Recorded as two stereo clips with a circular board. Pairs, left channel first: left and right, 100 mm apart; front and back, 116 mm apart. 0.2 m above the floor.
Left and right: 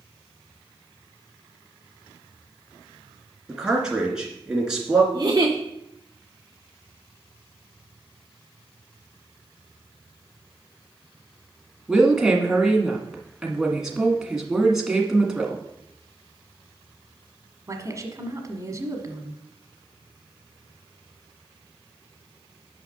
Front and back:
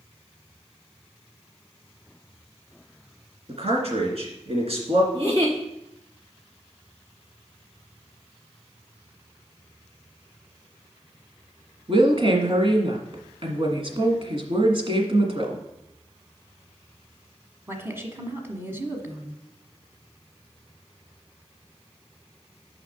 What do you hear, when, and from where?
3.5 s a man speaking: 170° right, 2 m
5.1 s a giggle: 150° right, 3.5 m
11.9 s a woman speaking: 175° right, 1.6 m
17.7 s a woman speaking: 125° right, 1.3 m